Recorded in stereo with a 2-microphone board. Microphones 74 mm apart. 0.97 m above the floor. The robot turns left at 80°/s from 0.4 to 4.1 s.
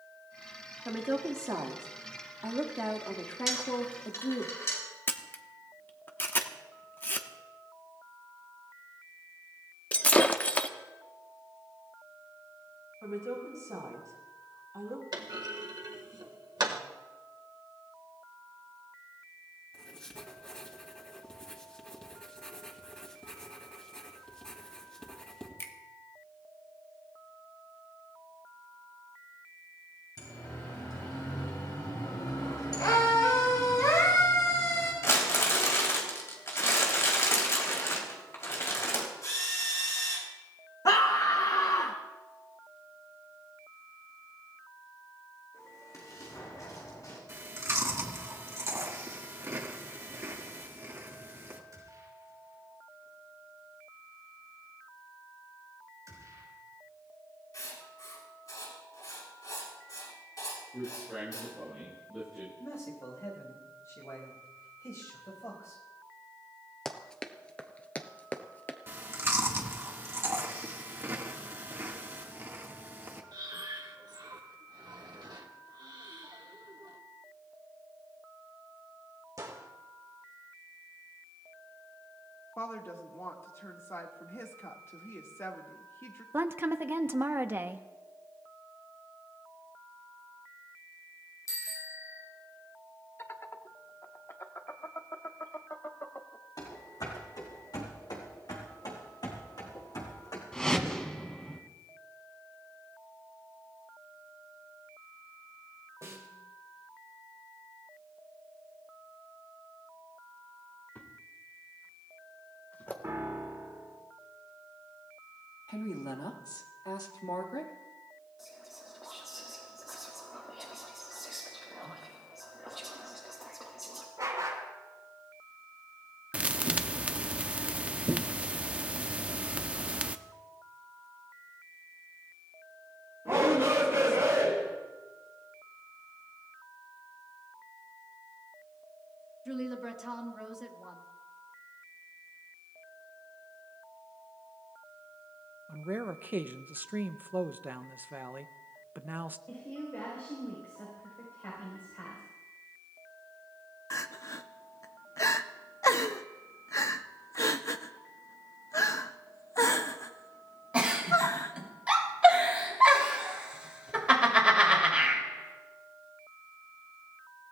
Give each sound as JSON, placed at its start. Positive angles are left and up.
{"t": 0.8, "sound": "a woman speaking", "azimuth_deg": -5, "distance_m": 1.8}
{"t": 3.5, "sound": "a dropped coin", "side_deg": -10, "distance_m": 4.0}
{"t": 5.1, "sound": "a camera shutter", "side_deg": 30, "distance_m": 0.9}
{"t": 9.9, "sound": "breaking glass", "side_deg": 20, "distance_m": 0.6}
{"t": 13.0, "sound": "a woman speaking", "side_deg": -50, "distance_m": 6.0}
{"t": 15.1, "sound": "a clunk", "side_deg": -75, "distance_m": 1.5}
{"t": 19.7, "sound": "writing", "side_deg": 15, "distance_m": 2.5}
{"t": 25.6, "sound": "a finger snap", "side_deg": 35, "distance_m": 1.3}
{"t": 30.2, "sound": "a siren", "side_deg": 85, "distance_m": 8.5}
{"t": 35.0, "sound": "crumpling", "side_deg": 40, "distance_m": 3.0}
{"t": 39.2, "sound": "a drill", "side_deg": 50, "distance_m": 9.0}
{"t": 40.9, "sound": "a scream", "side_deg": 55, "distance_m": 0.8}
{"t": 45.5, "sound": "an explosion", "side_deg": 50, "distance_m": 7.5}
{"t": 47.3, "sound": "chewing", "side_deg": -40, "distance_m": 1.9}
{"t": 51.7, "sound": "a gunshot", "side_deg": -50, "distance_m": 6.0}
{"t": 57.5, "sound": "writing", "side_deg": 60, "distance_m": 5.5}
{"t": 60.7, "sound": "a man speaking", "side_deg": 0, "distance_m": 8.5}
{"t": 62.6, "sound": "a man speaking", "side_deg": 45, "distance_m": 5.0}
{"t": 66.8, "sound": "running footsteps", "side_deg": 10, "distance_m": 1.2}
{"t": 68.9, "sound": "chewing", "side_deg": -35, "distance_m": 1.7}
{"t": 73.3, "sound": "breathing", "side_deg": -80, "distance_m": 1.5}
{"t": 79.4, "sound": "a gunshot", "side_deg": -55, "distance_m": 1.5}
{"t": 82.6, "sound": "a woman speaking", "side_deg": 40, "distance_m": 1.8}
{"t": 86.3, "sound": "a woman speaking", "side_deg": -35, "distance_m": 0.7}
{"t": 91.5, "sound": "a bicycle bell", "side_deg": 45, "distance_m": 6.0}
{"t": 93.2, "sound": "laughter", "side_deg": 35, "distance_m": 1.0}
{"t": 96.6, "sound": "running footsteps", "side_deg": 65, "distance_m": 4.5}
{"t": 100.5, "sound": "a whoosh", "side_deg": 15, "distance_m": 1.6}
{"t": 106.0, "sound": "a snare drum", "side_deg": -50, "distance_m": 2.5}
{"t": 111.0, "sound": "a thud", "side_deg": 25, "distance_m": 1.5}
{"t": 113.0, "sound": "a piano", "side_deg": -40, "distance_m": 2.5}
{"t": 115.7, "sound": "a woman speaking", "side_deg": 75, "distance_m": 1.7}
{"t": 118.4, "sound": "whispering", "side_deg": -5, "distance_m": 1.4}
{"t": 124.2, "sound": "a dog barking", "side_deg": -55, "distance_m": 5.5}
{"t": 126.3, "sound": "a thud", "side_deg": -20, "distance_m": 0.5}
{"t": 133.2, "sound": "a shout", "side_deg": -40, "distance_m": 4.5}
{"t": 139.4, "sound": "a woman speaking", "side_deg": -10, "distance_m": 1.6}
{"t": 145.7, "sound": "a man speaking", "side_deg": -25, "distance_m": 0.5}
{"t": 149.5, "sound": "a woman speaking", "side_deg": 30, "distance_m": 4.0}
{"t": 153.9, "sound": "crying", "side_deg": 45, "distance_m": 0.6}
{"t": 160.7, "sound": "a giggle", "side_deg": -20, "distance_m": 3.0}